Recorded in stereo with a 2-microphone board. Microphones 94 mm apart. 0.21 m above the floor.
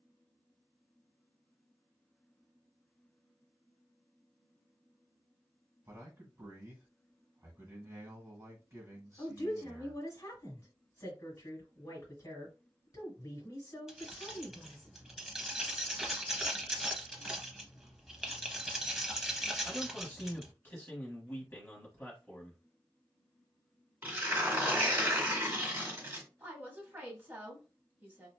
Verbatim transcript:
But I could breathe. I could inhale the life-giving sea "Oh, do tell air. me what has happened," said Gertrude, white with terror. "Don't leave me so, but tell me what is it?" I don't want a scene of kissing and weeping on the platform. "I was afraid so," he said.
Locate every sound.
5.9 s a man speaking: 30° right (ahead or behind), 1.8 m
9.2 s a woman speaking: 40° left (ahead or behind), 1.9 m
13.9 s keys jangling: 5° right (ahead or behind), 0.7 m
19.6 s a man speaking: 25° left (ahead or behind), 1.1 m
24.0 s tearing paper: 25° right (ahead or behind), 1.4 m
26.4 s a woman speaking: 20° right (ahead or behind), 1.3 m